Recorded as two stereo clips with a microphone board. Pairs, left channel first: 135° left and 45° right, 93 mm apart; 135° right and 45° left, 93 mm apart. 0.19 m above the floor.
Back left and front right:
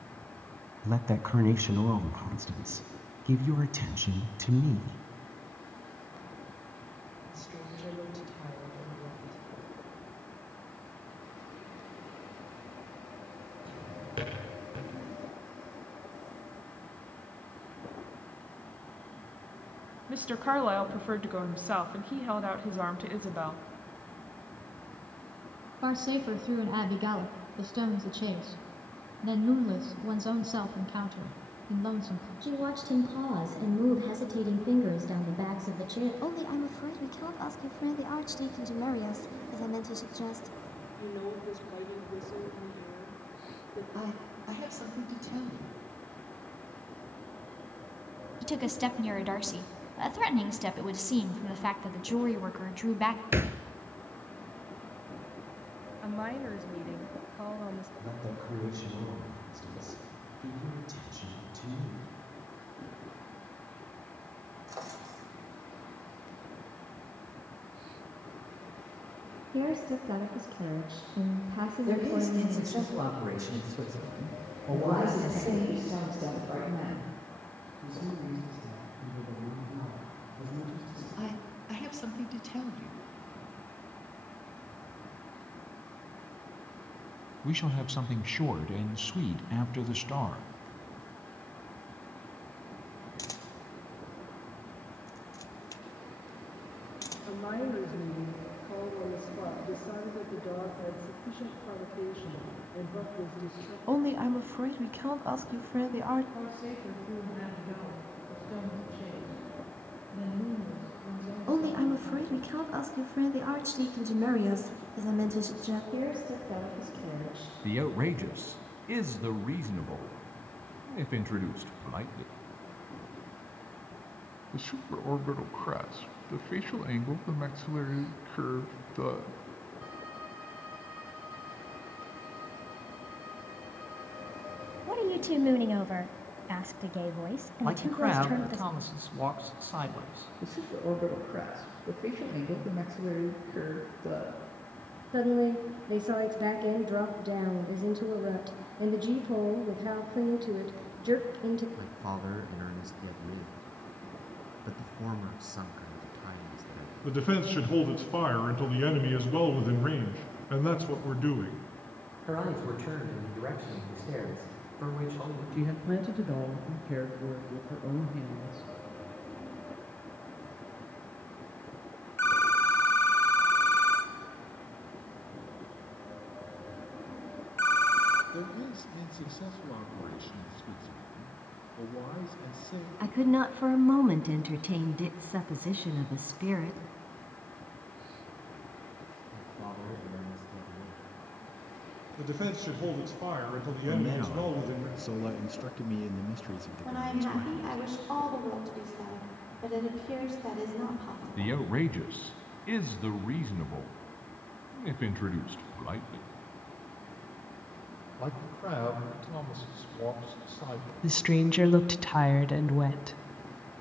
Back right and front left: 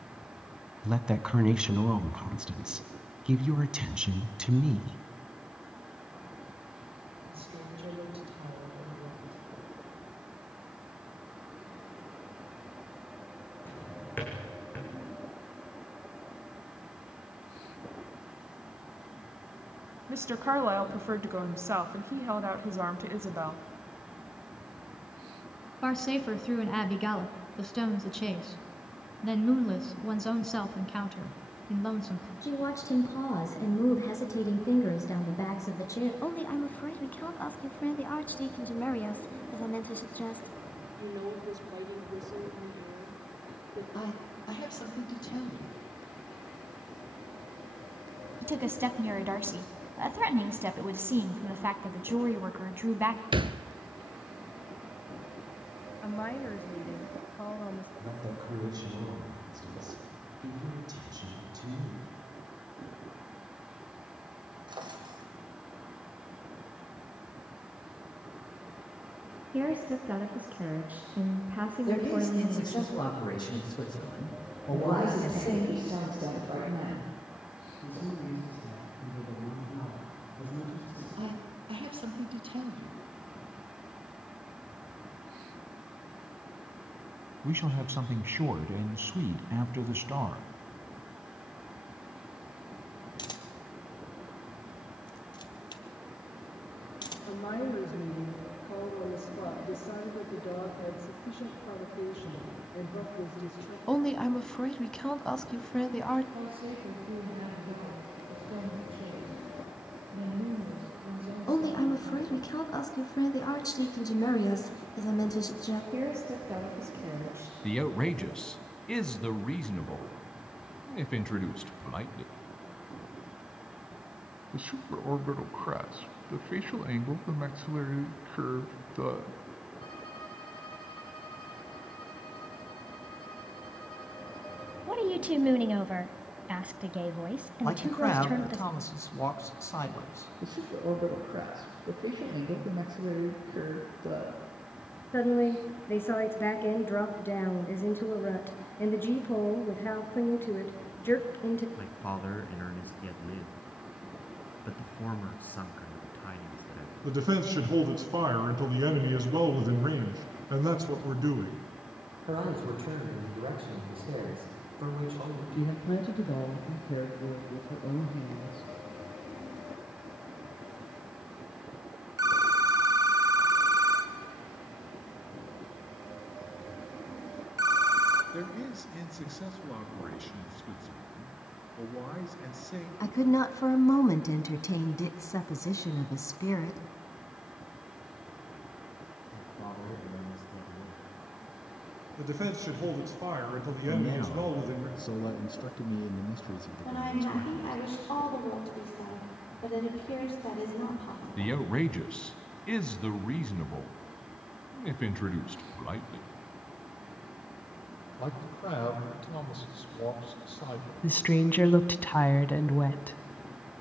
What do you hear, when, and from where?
0.8 s a woman speaking: 30° right, 1.1 m
7.3 s a woman speaking: 40° left, 8 m
13.7 s a drawer: 65° right, 5 m
20.1 s a woman speaking: 15° left, 1.5 m
25.8 s a woman speaking: 50° right, 2 m
32.4 s a woman speaking: 85° right, 3.5 m
36.2 s a woman speaking: 160° left, 1.5 m
41.0 s a woman speaking: 85° left, 3 m
43.9 s a woman speaking: 95° right, 5 m
48.4 s a woman speaking: 45° left, 1.6 m
53.3 s a thud: 20° left, 0.9 m
56.0 s a woman speaking: 110° right, 1.1 m
58.0 s a woman speaking: straight ahead, 8 m
64.7 s a drawer: 10° left, 4 m
69.5 s a woman speaking: 25° right, 2.0 m
71.9 s a man speaking: 95° right, 9.5 m
74.7 s a woman speaking: straight ahead, 7.5 m
77.8 s a man speaking: 65° right, 8.5 m
81.2 s a woman speaking: 45° left, 5 m
87.4 s a man speaking: 55° left, 1.3 m
93.2 s a camera shutter: 175° right, 1.5 m
97.3 s a woman speaking: 150° right, 6 m
103.9 s a woman speaking: 60° right, 1.1 m
106.3 s a woman speaking: 30° left, 9 m
111.5 s a woman speaking: 100° right, 2.5 m
115.9 s a woman speaking: 20° right, 4 m
117.6 s a man speaking: 60° right, 1.3 m
124.5 s a man speaking: 85° left, 1.1 m
129.8 s a violin: 115° right, 8 m
134.9 s a woman speaking: 15° right, 1.1 m
137.6 s a man speaking: 100° right, 2 m
140.4 s a man speaking: 10° left, 4 m
145.1 s a woman speaking: 70° right, 2.5 m
151.8 s a man speaking: 70° right, 1.6 m
157.0 s a man speaking: 65° left, 1.9 m
162.3 s a man speaking: 25° left, 9 m
165.5 s a woman speaking: 125° right, 2.5 m
172.2 s a phone ringing: 80° left, 1.5 m
178.3 s a man speaking: 135° left, 2.5 m
183.0 s a woman speaking: 105° right, 1.4 m
189.3 s a man speaking: 95° right, 3.5 m
192.2 s a man speaking: 5° right, 3.5 m
193.9 s a man speaking: 135° right, 1.6 m
196.8 s a woman speaking: 125° right, 7.5 m
201.4 s a man speaking: 165° left, 1.5 m
208.2 s a man speaking: 155° right, 6 m
211.0 s a woman speaking: 160° right, 1.0 m